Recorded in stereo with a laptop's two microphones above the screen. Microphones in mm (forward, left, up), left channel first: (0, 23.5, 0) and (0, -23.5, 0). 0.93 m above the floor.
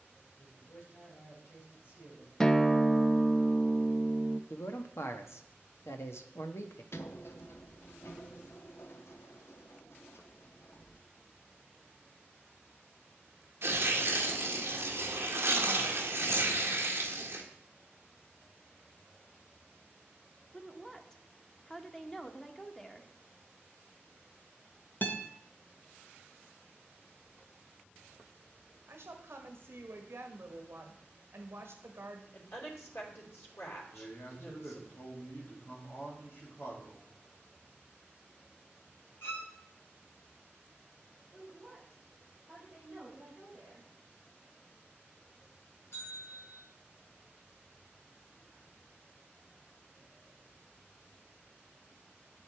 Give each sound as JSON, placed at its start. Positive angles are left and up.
{"t": 0.3, "sound": "a man speaking", "side_deg": 60, "distance_m": 4.5}
{"t": 2.4, "sound": "a guitar", "side_deg": 10, "distance_m": 0.5}
{"t": 4.5, "sound": "a man speaking", "side_deg": 75, "distance_m": 1.2}
{"t": 6.9, "sound": "a sliding door", "side_deg": 65, "distance_m": 1.0}
{"t": 13.6, "sound": "tearing paper", "side_deg": -55, "distance_m": 1.6}
{"t": 20.5, "sound": "a woman speaking", "side_deg": 15, "distance_m": 1.3}
{"t": 25.0, "sound": "a guitar", "side_deg": 45, "distance_m": 1.4}
{"t": 28.9, "sound": "a woman speaking", "side_deg": -60, "distance_m": 1.6}
{"t": 32.3, "sound": "a woman speaking", "side_deg": 60, "distance_m": 3.5}
{"t": 33.9, "sound": "a man speaking", "side_deg": 45, "distance_m": 3.0}
{"t": 39.2, "sound": "a violin", "side_deg": 50, "distance_m": 2.5}
{"t": 41.3, "sound": "a woman speaking", "side_deg": 0, "distance_m": 4.5}
{"t": 45.9, "sound": "a bell", "side_deg": 60, "distance_m": 6.0}